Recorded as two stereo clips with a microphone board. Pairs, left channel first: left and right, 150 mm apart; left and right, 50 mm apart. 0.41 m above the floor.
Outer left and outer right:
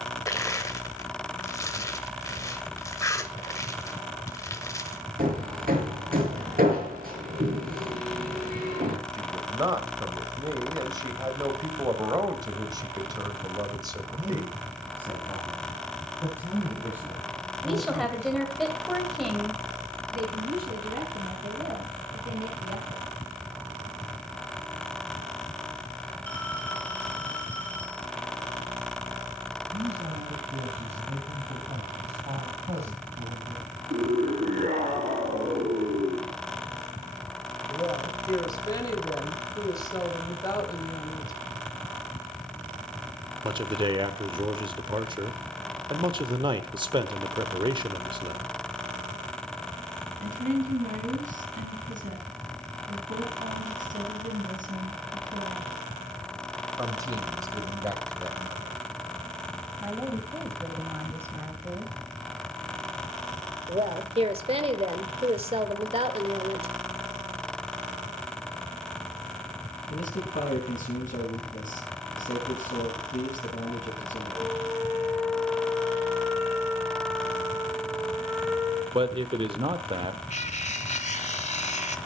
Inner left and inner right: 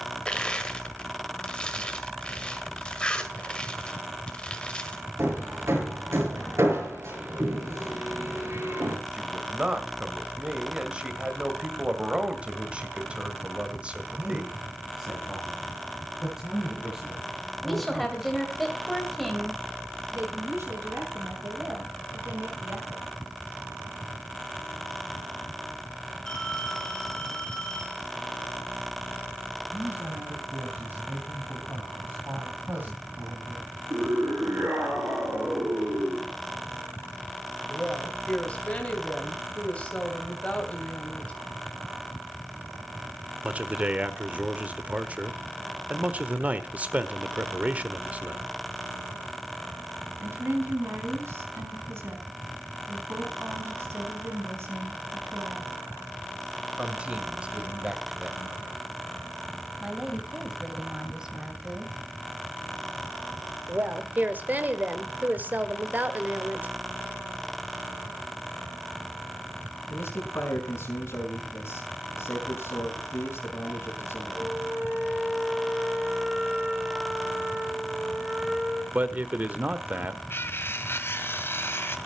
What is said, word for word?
Not come with me, and she had no people of her own to whom she could turn for love and sympathy, said Hetty. But tell me, Ursula. We shall have a dinner fit for a king. They can usually get them as they live, if they make the effort. These are the quarters waiting for us, our present order. Well, here's Fanny then, who is seldom without in the Emeralds. Much of the day after George's departure, and much of the night was spent in the preparation of this night. Returning to Marius and Cosette, they both found the steady embracing of Clara. Fantine was giving back to that mother. My lady is waiting on you, Smileful. Well, here is Fanny then, who is seldom without an ailment. Mystic fire consumes our weakness. The sacred sword cleaves the bondage of eternity. But if it is not that,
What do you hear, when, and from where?
0.2 s crushing: 20° left (ahead or behind), 1.7 m
5.2 s hammering: 75° right (ahead or behind), 6.5 m
9.1 s a man speaking: 25° right (ahead or behind), 2 m
14.1 s a man speaking: 15° right (ahead or behind), 6.5 m
17.6 s a woman speaking: centre (ahead or behind), 2.5 m
20.1 s a woman speaking: 80° right, 8.5 m
26.3 s a phone ringing: 10° left (ahead or behind), 3.5 m
29.7 s a man speaking: 45° right (ahead or behind), 3 m
33.9 s a scream: 70° right (ahead or behind), 8.5 m
37.7 s a woman speaking: 25° left (ahead or behind), 2.5 m
43.4 s a man speaking: 35° right (ahead or behind), 1.1 m
50.2 s a woman speaking: 60° right (ahead or behind), 4 m
56.8 s a man speaking: 25° right (ahead or behind), 1.9 m
59.8 s a woman speaking: 15° right (ahead or behind), 2 m
63.7 s a woman speaking: 40° right (ahead or behind), 1.2 m
69.9 s a man speaking: 60° left (ahead or behind), 5 m
74.3 s a flute: 15° right (ahead or behind), 2.0 m
78.9 s a man speaking: 35° right (ahead or behind), 0.9 m
80.3 s cutlery clinking: 50° left (ahead or behind), 1.2 m